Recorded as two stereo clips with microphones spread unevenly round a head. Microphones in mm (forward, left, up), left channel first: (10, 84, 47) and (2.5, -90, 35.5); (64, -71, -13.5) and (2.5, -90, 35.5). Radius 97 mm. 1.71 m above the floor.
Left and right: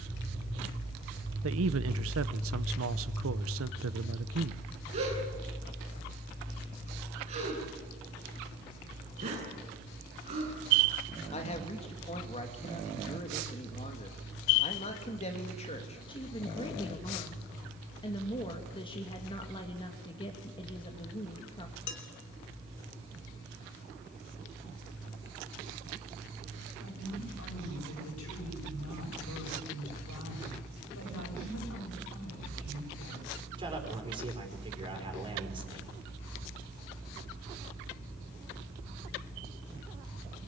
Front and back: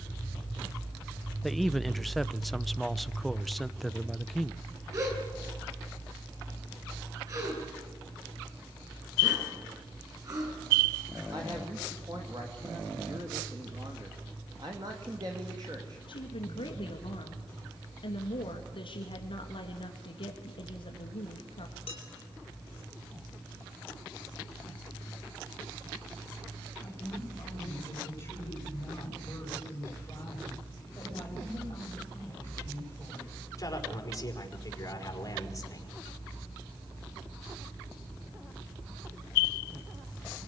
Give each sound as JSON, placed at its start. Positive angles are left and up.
{"t": 1.4, "sound": "a man speaking", "azimuth_deg": -100, "distance_m": 0.9}
{"t": 4.9, "sound": "a gasp", "azimuth_deg": -150, "distance_m": 8.0}
{"t": 11.3, "sound": "a man speaking", "azimuth_deg": 145, "distance_m": 2.5}
{"t": 16.1, "sound": "a woman speaking", "azimuth_deg": 25, "distance_m": 2.0}
{"t": 21.9, "sound": "dishes clattering", "azimuth_deg": 60, "distance_m": 3.0}
{"t": 26.8, "sound": "a woman speaking", "azimuth_deg": 85, "distance_m": 9.5}
{"t": 33.6, "sound": "a man speaking", "azimuth_deg": -25, "distance_m": 5.0}